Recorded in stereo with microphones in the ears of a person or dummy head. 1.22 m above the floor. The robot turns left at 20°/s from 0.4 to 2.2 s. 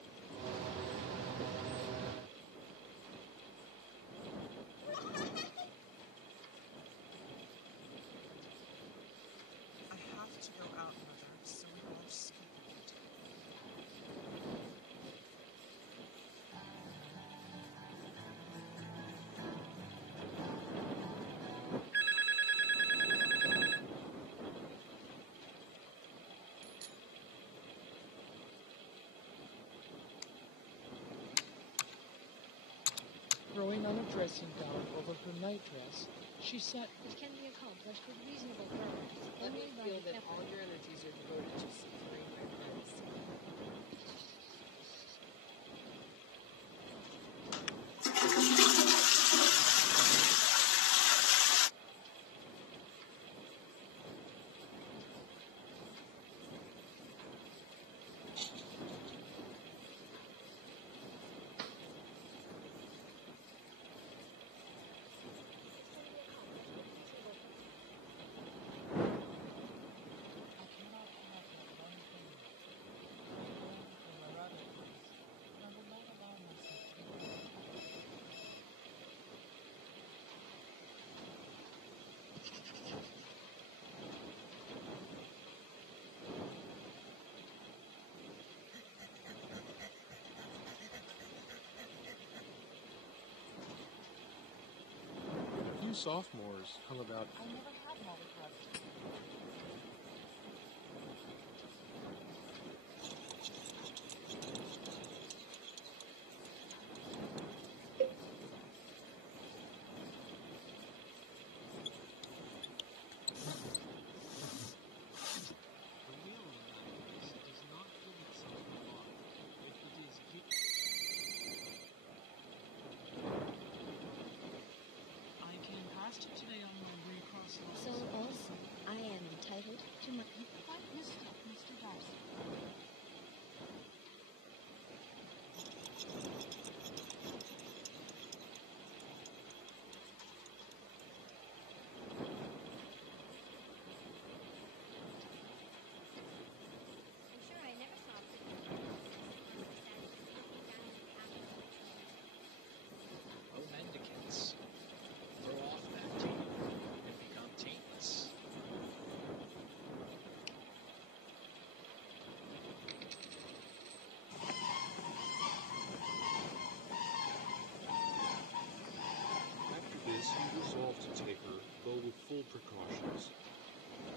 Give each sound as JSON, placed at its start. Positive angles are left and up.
{"t": 4.8, "sound": "laughter", "side_deg": 50}
{"t": 9.9, "sound": "a woman speaking", "side_deg": 85}
{"t": 16.5, "sound": "a guitar", "side_deg": -20}
{"t": 21.9, "sound": "a phone ringing", "side_deg": -15}
{"t": 26.6, "sound": "a bicycle bell", "side_deg": -80}
{"t": 30.2, "sound": "typing on a keyboard", "side_deg": 60}
{"t": 33.5, "sound": "a woman speaking", "side_deg": 35}
{"t": 37.0, "sound": "a woman speaking", "side_deg": -40}
{"t": 39.4, "sound": "a woman speaking", "side_deg": 50}
{"t": 43.9, "sound": "writing", "side_deg": -45}
{"t": 47.5, "sound": "a toilet flushing", "side_deg": 75}
{"t": 58.4, "sound": "breaking glass", "side_deg": -25}
{"t": 61.6, "sound": "a drawer", "side_deg": -50}
{"t": 65.8, "sound": "a woman speaking", "side_deg": -55}
{"t": 67.6, "sound": "an explosion", "side_deg": -80}
{"t": 70.6, "sound": "a woman speaking", "side_deg": -40}
{"t": 76.6, "sound": "an alarm clock", "side_deg": 85}
{"t": 82.3, "sound": "writing", "side_deg": -35}
{"t": 88.7, "sound": "breathing", "side_deg": -15}
{"t": 95.6, "sound": "a man speaking", "side_deg": 30}
{"t": 97.4, "sound": "a woman speaking", "side_deg": 20}
{"t": 98.7, "sound": "breaking glass", "side_deg": 15}
{"t": 103.0, "sound": "cutlery clinking", "side_deg": -85}
{"t": 108.0, "sound": "a cowbell", "side_deg": -35}
{"t": 111.8, "sound": "a squeak", "side_deg": 40}
{"t": 113.3, "sound": "a whoosh", "side_deg": 70}
{"t": 116.0, "sound": "a man speaking", "side_deg": 20}
{"t": 120.5, "sound": "a ringtone", "side_deg": -50}
{"t": 125.4, "sound": "a woman speaking", "side_deg": 60}
{"t": 127.8, "sound": "a woman speaking", "side_deg": 35}
{"t": 130.3, "sound": "a woman speaking", "side_deg": 25}
{"t": 135.5, "sound": "cutlery clinking", "side_deg": -80}
{"t": 147.3, "sound": "a woman speaking", "side_deg": -45}
{"t": 153.5, "sound": "a man speaking", "side_deg": -50}
{"t": 160.5, "sound": "a finger snap", "side_deg": 35}
{"t": 162.9, "sound": "a dropped coin", "side_deg": -40}
{"t": 164.3, "sound": "a bird", "side_deg": 45}
{"t": 169.7, "sound": "a man speaking", "side_deg": -55}